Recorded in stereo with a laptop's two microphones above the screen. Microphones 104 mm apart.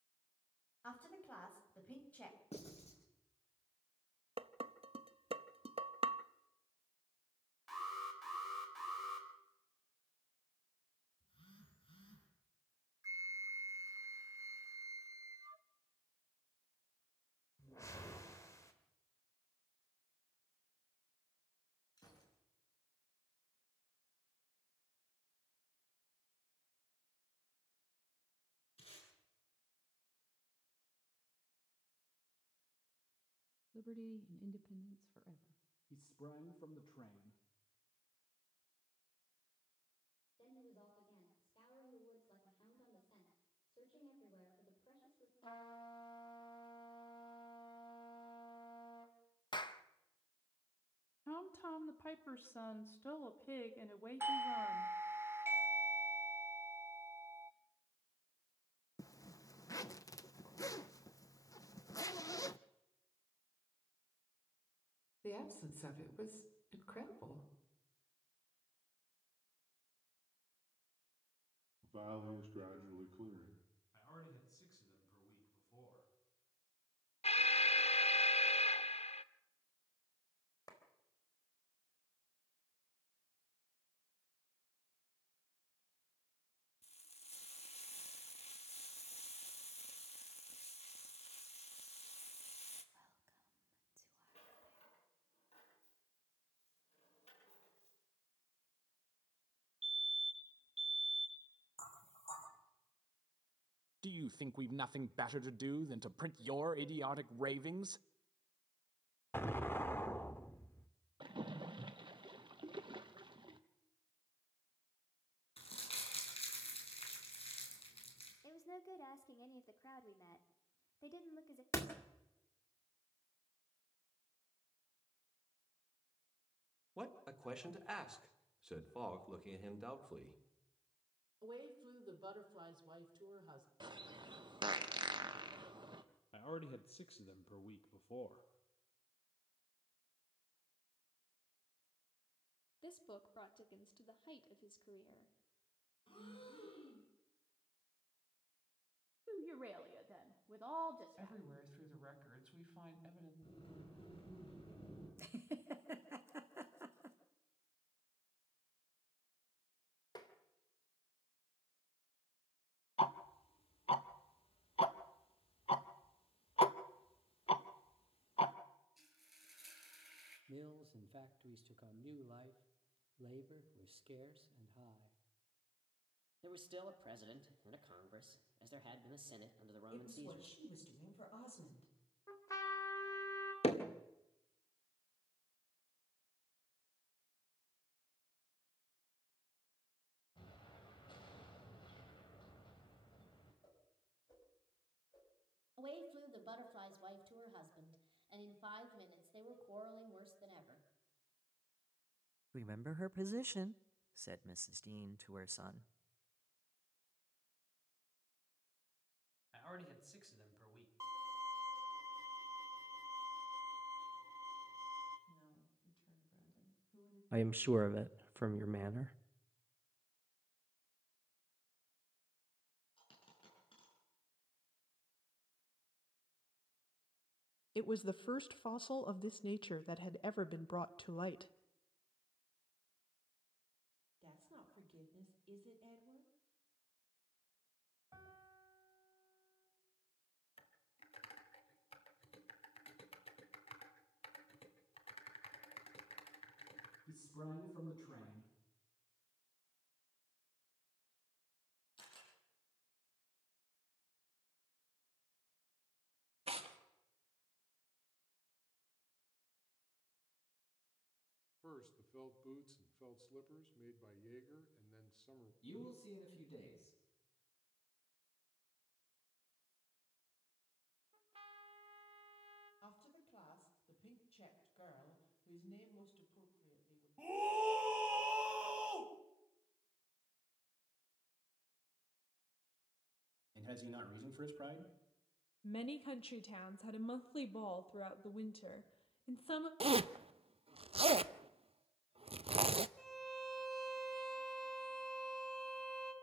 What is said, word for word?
After the class, the pink check. Liberty and independence forever. He sprang from the train. Then he was off again, scouring the woods like a hound on the scent, searching everywhere for the precious... Tom Tom the Piper's son stole a pig and away he run. The absence of it was incredible. The valley is gradually clearing. I already had six of them per week before. Do you think we've nothing better to do than to print your idiotic ravings? It was no good asking any of the crowd we met. They didn't look as if... What a question to ask, said Fogg, looking at him doubtfully. Away flew the butterfly's wife to her husband. I already had six of them per week before. This book brought Dickens to the height of his career. To Euralia, then, with all just everywhere through the records, we find evidence. Mills and factories took on new life. Labor was scarce and high. There was still a president and a Congress, as there had been a Senate under the Roman Caesars. It was what she was doing for Osmond. Away flew the butterfly's wife to her husband, and in five minutes they were quarreling worse than ever. Remember her position, said Missus Dean to her son. I already had six of them per week. No, returned Brandon. Who in... I am sure of it from your manner. It was the first fossil of this nature that had ever been brought to light. That's not forgiveness, is it, Edward? He sprang from the train. First, the felt boots and felt slippers made by Jaeger, and then summer... You will see in a few days. After the class, the pink-checked girl, whose name most appropriately would be... And has he not reason for his pride? Many country towns had a monthly ball throughout the winter, and some...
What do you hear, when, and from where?
0.8 s a woman speaking: 15° left (ahead or behind), 7.5 m
2.5 s writing: 85° left, 6.5 m
4.4 s dishes clattering: 65° right (ahead or behind), 0.5 m
7.7 s an alarm: centre (ahead or behind), 5 m
11.2 s a phone buzzing: 55° left (ahead or behind), 5 m
13.0 s a flute: 30° right (ahead or behind), 0.8 m
17.6 s a whoosh: 30° left (ahead or behind), 2.5 m
22.0 s a gunshot: 35° left (ahead or behind), 6.5 m
28.8 s tape being pulled: 65° left (ahead or behind), 8 m
33.7 s a woman speaking: 5° left (ahead or behind), 0.7 m
35.9 s a man speaking: 45° left (ahead or behind), 1.4 m
40.4 s a woman speaking: 55° left (ahead or behind), 3.5 m
45.4 s a trumpet: 50° left (ahead or behind), 3 m
49.5 s a clap: 45° left (ahead or behind), 0.8 m
51.3 s a woman speaking: 20° left (ahead or behind), 2 m
54.2 s a doorbell: 20° right (ahead or behind), 0.7 m
59.0 s a zipper: 30° left (ahead or behind), 0.5 m
65.2 s a woman speaking: 15° left (ahead or behind), 4 m
71.8 s a man speaking: 65° right (ahead or behind), 2.5 m
73.9 s a man speaking: 30° left (ahead or behind), 9 m
77.2 s an alarm: 75° left (ahead or behind), 0.6 m
80.7 s a clap: 35° left (ahead or behind), 3.5 m
86.8 s frying: 80° left, 1.4 m
92.9 s whispering: 25° right (ahead or behind), 0.9 m
94.3 s a rattle: 80° left, 7.5 m
99.8 s a fire alarm: 65° right (ahead or behind), 3 m
101.8 s knocking: 85° left, 5 m
104.0 s a man speaking: 45° right (ahead or behind), 0.5 m
109.3 s an explosion: 20° left (ahead or behind), 0.8 m
111.2 s a splash: 50° right (ahead or behind), 1.1 m
115.6 s crumpling: 65° left (ahead or behind), 5.5 m
118.4 s a woman speaking: 30° left (ahead or behind), 2 m
121.7 s a door slam: 30° left (ahead or behind), 1.9 m
127.0 s a man speaking: 5° right (ahead or behind), 1.6 m
131.4 s a woman speaking: 45° right (ahead or behind), 4 m
133.8 s a bird: 45° right (ahead or behind), 1.1 m
136.3 s a man speaking: 65° left (ahead or behind), 0.9 m
142.8 s a woman speaking: 50° left (ahead or behind), 2 m
146.1 s breathing: 55° left (ahead or behind), 4 m
149.3 s a woman speaking: 15° right (ahead or behind), 1.9 m
151.2 s a woman speaking: 10° right (ahead or behind), 5.5 m
153.4 s a sliding door: 60° left (ahead or behind), 6.5 m
155.2 s a giggle: 25° right (ahead or behind), 1.7 m
160.2 s tapping: 40° left (ahead or behind), 2.5 m
163.0 s ticking: 65° left (ahead or behind), 0.7 m
169.0 s frying: 5° right (ahead or behind), 4.5 m
170.5 s a man speaking: 60° right (ahead or behind), 1.8 m
176.4 s a man speaking: 55° right (ahead or behind), 2.5 m
179.9 s a woman speaking: 70° left (ahead or behind), 6 m
182.3 s a trumpet: 30° left (ahead or behind), 3 m
183.6 s hammering: 70° left (ahead or behind), 1.8 m
190.3 s an explosion: 50° left (ahead or behind), 4 m
193.6 s a whoosh: 40° left (ahead or behind), 7.5 m
195.8 s a woman speaking: 55° right (ahead or behind), 2 m
202.5 s a man speaking: 25° right (ahead or behind), 0.5 m
209.5 s a man speaking: centre (ahead or behind), 5.5 m
211.0 s a violin: 30° right (ahead or behind), 1.4 m
215.3 s a woman speaking: 50° left (ahead or behind), 6.5 m
217.3 s a man speaking: 20° right (ahead or behind), 0.5 m
223.0 s a dropped coin: 55° left (ahead or behind), 7 m
227.8 s a woman speaking: 50° left (ahead or behind), 0.6 m
234.2 s a woman speaking: 70° right (ahead or behind), 2.5 m
238.1 s a piano: 35° right (ahead or behind), 5.5 m
240.6 s typing on a keyboard: 70° left (ahead or behind), 1.8 m
247.1 s a man speaking: 40° left (ahead or behind), 9 m
252.0 s a camera shutter: 50° left (ahead or behind), 7.5 m
256.5 s tearing paper: 70° right (ahead or behind), 1.7 m
261.6 s a man speaking: 5° left (ahead or behind), 2.5 m
265.6 s a man speaking: 70° left (ahead or behind), 8 m
271.1 s a trumpet: 65° right (ahead or behind), 2 m
272.8 s a woman speaking: 65° left (ahead or behind), 4.5 m
277.2 s a scream: 10° right (ahead or behind), 5.5 m
283.6 s a man speaking: 45° right (ahead or behind), 1.9 m
285.6 s a woman speaking: 60° left (ahead or behind), 1.6 m
289.8 s a zipper: 65° right (ahead or behind), 0.5 m
293.0 s a violin: centre (ahead or behind), 4 m